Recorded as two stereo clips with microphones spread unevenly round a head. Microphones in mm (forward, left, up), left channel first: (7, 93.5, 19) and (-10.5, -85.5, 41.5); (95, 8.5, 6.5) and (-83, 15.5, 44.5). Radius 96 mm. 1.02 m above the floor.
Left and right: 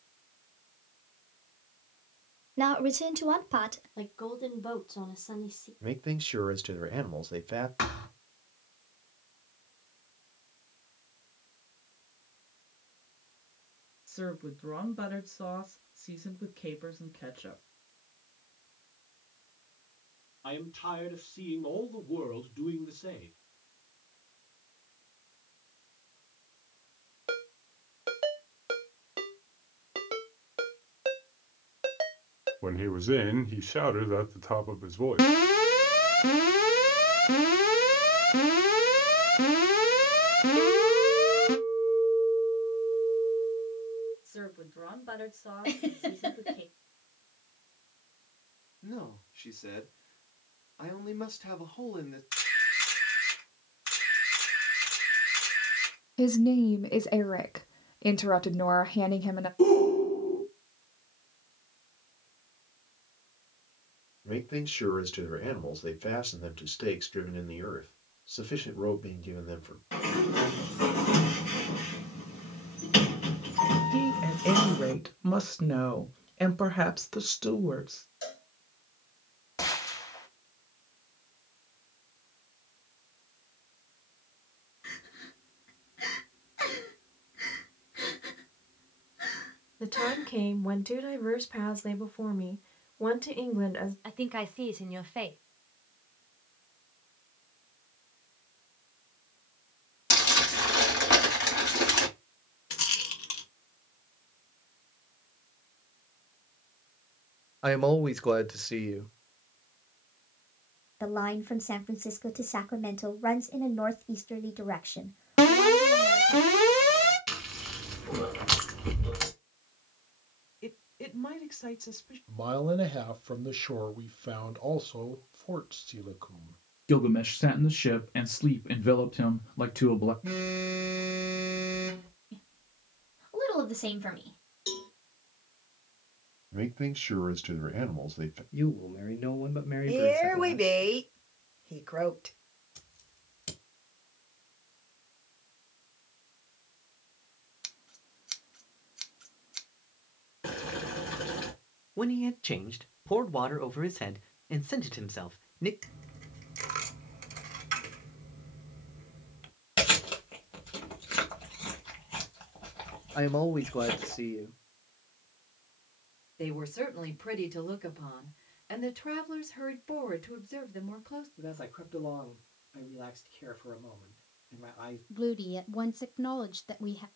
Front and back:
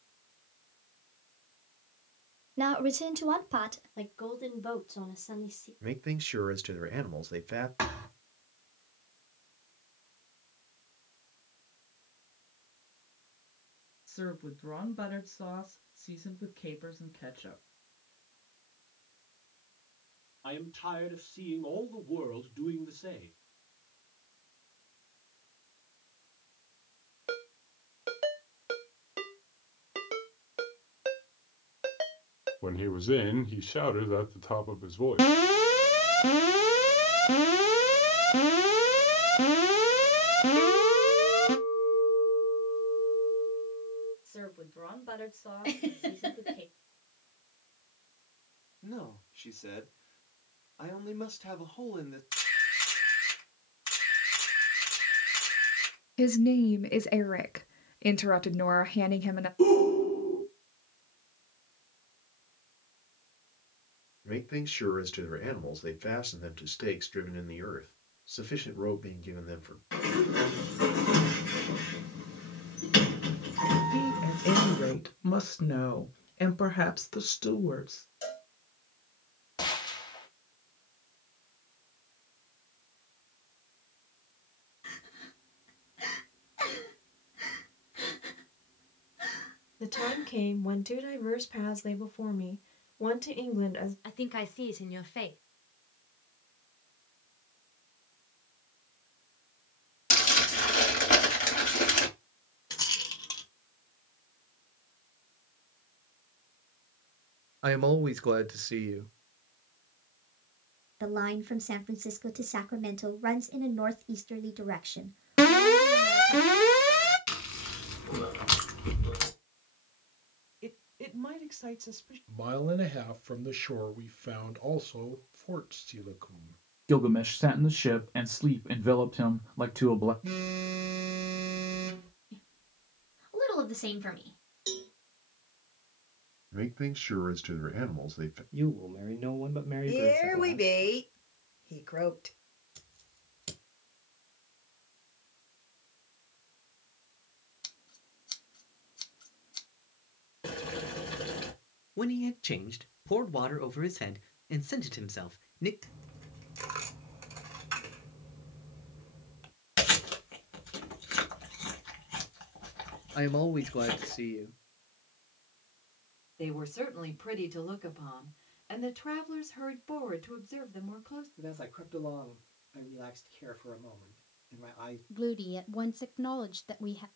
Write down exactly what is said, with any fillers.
Now return to one part, like golden boats on a sunny sea. To make things sure as to their animals, they fat. Serve with drawn buttered sauce, seasoned with capers and ketchup. I am tired of seeing all the world doing the same. When he was in, he shouted at the top of his voice. Serve with drawn buttered sauce and seasoned with cake. No, she said. I only must have a hole in this. His name is Eric, interrupted Nora, handing him an. To make things sure as to their animals, they fastened them to stakes driven in the earth, sufficient rope being given them for. He, at any rate, must know, and perhaps the stewards. The time came when two diverse paths lay before me, one to England as I think I see it in your face. I am always glad to see you. The line from San Francisco to Sacramento runs in a northeasterly direction. It, it might excite suspicion. A mile and a half from the shore we found also Fort Steilacoom. Gilgamesh sat in the ship, and sleep enveloped him like to a black. A little of the same for me. To make things sure as to their animals, they. Fa- you will marry no one but Mary Bird. Here we be, he croaked. When he had changed, poured water over his head, and scented himself, Nick. I am always glad to see you. They were certainly pretty to look upon, and the travelers hurried forward to observe them more closely. But as I crept along, I relaxed care for a moment, and my eyes. Gloody at once acknowledged that we had.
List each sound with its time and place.
2.6 s a woman speaking: 135° right, 0.7 m
4.0 s a woman speaking: 30° left, 1.2 m
5.8 s a man speaking: 160° right, 0.5 m
7.8 s a thud: 110° left, 1.3 m
14.1 s a woman speaking: 5° left, 1.8 m
20.4 s a man speaking: 55° left, 2.5 m
27.3 s a ringtone: 145° right, 0.6 m
32.6 s a man speaking: 20° right, 0.7 m
35.2 s an alarm: 50° left, 0.8 m
40.6 s a clink: straight ahead, 0.7 m
44.2 s a woman speaking: 55° left, 2 m
45.6 s a giggle: 35° left, 1.4 m
48.8 s a man speaking: 45° left, 1.5 m
52.3 s a camera shutter: 65° left, 2 m
56.2 s a woman speaking: 20° left, 0.5 m
59.6 s a shout: 40° left, 2 m
64.2 s a man speaking: 25° left, 1.4 m
69.9 s a sliding door: 25° left, 1.7 m
73.9 s a woman speaking: 5° right, 0.8 m
78.2 s a cowbell: 50° left, 2.5 m
79.6 s a gunshot: 30° left, 0.7 m
84.8 s crying: 60° left, 1.1 m
89.8 s a woman speaking: 10° left, 1.1 m
94.0 s a woman speaking: 10° right, 0.8 m
100.1 s crumpling: 50° left, 1.6 m
102.7 s a rattle: 70° left, 0.8 m
107.6 s a man speaking: 170° left, 0.5 m
111.0 s a woman speaking: 155° left, 0.9 m
115.4 s an alarm: 35° left, 2.0 m
117.3 s chewing: 10° right, 1.2 m
120.6 s a woman speaking: 125° left, 1.2 m
122.3 s a man speaking: 160° right, 0.7 m
126.9 s a man speaking: 95° left, 0.6 m
130.2 s a phone buzzing: 160° right, 0.5 m
132.3 s a woman speaking: 25° left, 2 m
134.7 s a cowbell: 120° left, 1.1 m
136.5 s a man speaking: 155° right, 0.6 m
138.5 s a man speaking: 120° left, 0.6 m
139.9 s a woman speaking: 10° right, 0.8 m
142.8 s scissors: 130° left, 1.3 m
147.6 s scissors: straight ahead, 0.6 m
150.4 s boiling: 65° left, 1.7 m
152.0 s a man speaking: 5° left, 0.7 m
155.8 s a dropped coin: 120° right, 0.9 m
159.8 s chewing: 20° left, 1.7 m
163.2 s a man speaking: 15° left, 0.7 m
166.4 s a woman speaking: 50° left, 2 m
171.4 s a man speaking: 50° left, 1.7 m
175.1 s a woman speaking: 35° left, 0.5 m